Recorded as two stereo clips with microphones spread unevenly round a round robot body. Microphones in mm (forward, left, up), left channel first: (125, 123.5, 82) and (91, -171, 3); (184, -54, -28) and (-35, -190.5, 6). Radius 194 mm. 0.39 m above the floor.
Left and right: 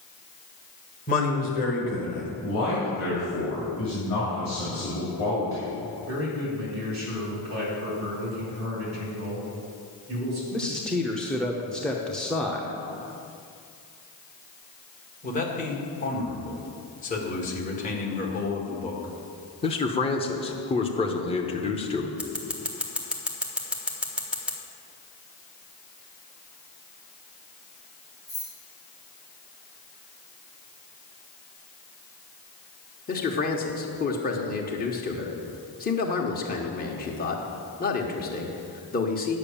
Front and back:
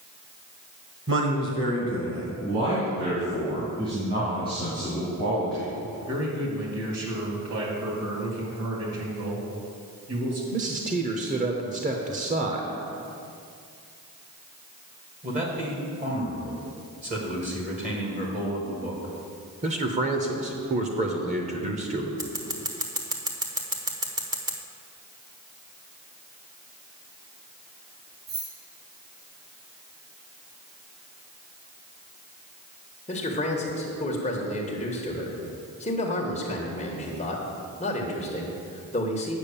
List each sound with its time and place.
1.1 s a man speaking: 155° left, 1.4 m
2.4 s a man speaking: 145° left, 2.5 m
6.0 s a man speaking: 135° right, 3.5 m
10.5 s a man speaking: 150° right, 0.8 m
15.2 s a man speaking: 155° left, 1.6 m
19.6 s a man speaking: 165° left, 0.8 m
22.2 s scissors: 75° right, 1.3 m
28.3 s keys jangling: 175° right, 4.5 m
33.1 s a man speaking: 20° left, 1.3 m